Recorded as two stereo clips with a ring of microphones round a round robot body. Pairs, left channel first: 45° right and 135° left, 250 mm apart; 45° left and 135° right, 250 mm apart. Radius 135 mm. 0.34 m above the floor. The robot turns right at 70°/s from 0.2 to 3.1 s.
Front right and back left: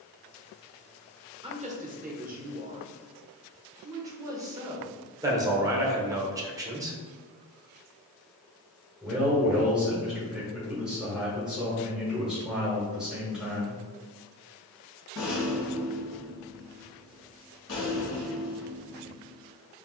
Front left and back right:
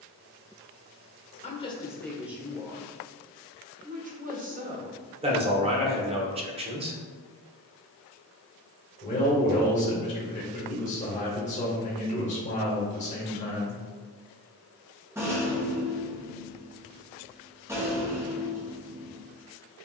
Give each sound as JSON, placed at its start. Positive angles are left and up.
{"t": 1.4, "sound": "a woman speaking", "azimuth_deg": 85, "distance_m": 1.0}
{"t": 5.2, "sound": "a man speaking", "azimuth_deg": -165, "distance_m": 0.8}
{"t": 9.0, "sound": "a man speaking", "azimuth_deg": 50, "distance_m": 1.3}
{"t": 15.2, "sound": "a rattle", "azimuth_deg": -55, "distance_m": 1.1}